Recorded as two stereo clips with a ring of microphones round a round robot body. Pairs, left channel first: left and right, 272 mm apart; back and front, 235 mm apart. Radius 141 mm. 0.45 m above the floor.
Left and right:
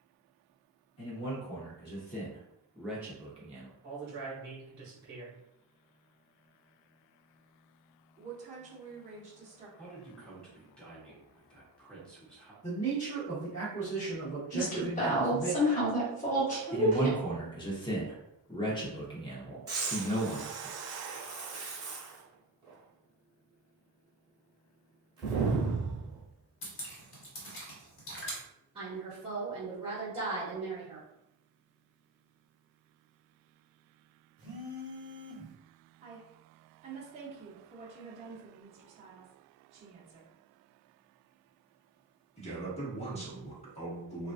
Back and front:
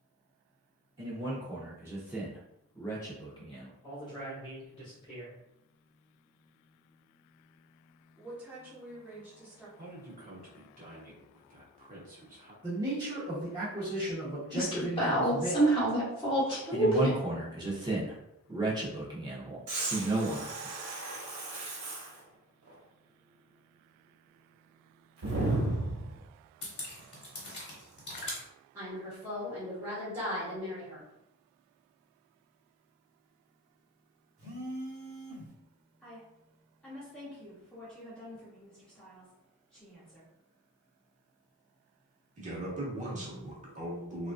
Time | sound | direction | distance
1.0 | a man speaking | 65° left | 1.1 m
3.8 | a man speaking | 130° right | 1.0 m
8.2 | a woman speaking | 75° right | 0.8 m
9.8 | a man speaking | 5° left | 0.9 m
12.6 | a man speaking | 60° left | 1.0 m
14.5 | a woman speaking | 130° left | 1.5 m
16.7 | a man speaking | 45° left | 0.8 m
19.7 | breathing | 15° right | 1.1 m
26.6 | dripping | 135° left | 1.2 m
28.8 | a woman speaking | 65° right | 1.3 m
34.4 | a phone buzzing | 30° right | 1.4 m
36.0 | a woman speaking | 100° right | 0.8 m
42.4 | a man speaking | 35° left | 1.1 m